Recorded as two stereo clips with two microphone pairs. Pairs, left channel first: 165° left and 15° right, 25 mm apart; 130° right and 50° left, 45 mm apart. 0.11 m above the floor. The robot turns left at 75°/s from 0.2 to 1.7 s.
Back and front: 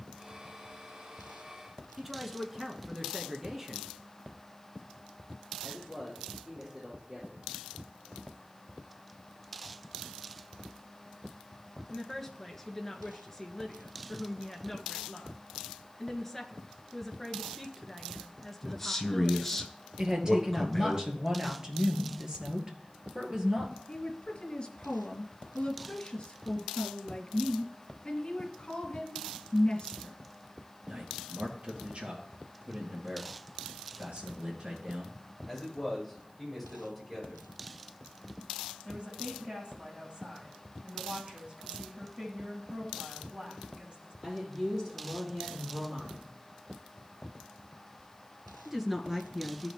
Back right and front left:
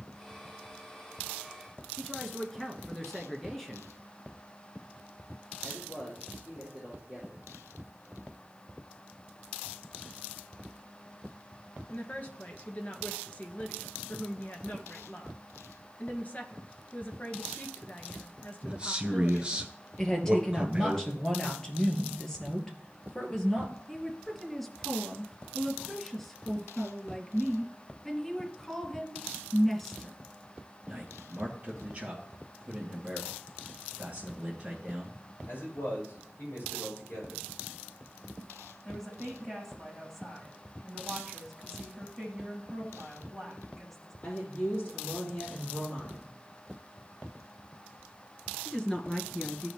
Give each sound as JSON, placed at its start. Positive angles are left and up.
{"t": 2.0, "sound": "a man speaking", "azimuth_deg": -55, "distance_m": 1.2}
{"t": 5.6, "sound": "a man speaking", "azimuth_deg": -90, "distance_m": 4.5}
{"t": 11.9, "sound": "a woman speaking", "azimuth_deg": -115, "distance_m": 1.5}
{"t": 18.6, "sound": "a man speaking", "azimuth_deg": 95, "distance_m": 1.3}
{"t": 20.0, "sound": "a woman speaking", "azimuth_deg": -55, "distance_m": 2.0}
{"t": 23.9, "sound": "a woman speaking", "azimuth_deg": 150, "distance_m": 2.0}
{"t": 30.9, "sound": "a man speaking", "azimuth_deg": -15, "distance_m": 2.5}
{"t": 35.5, "sound": "a man speaking", "azimuth_deg": -95, "distance_m": 4.5}
{"t": 38.9, "sound": "a woman speaking", "azimuth_deg": -45, "distance_m": 4.5}
{"t": 44.2, "sound": "a woman speaking", "azimuth_deg": -70, "distance_m": 3.5}
{"t": 48.6, "sound": "a woman speaking", "azimuth_deg": -80, "distance_m": 1.7}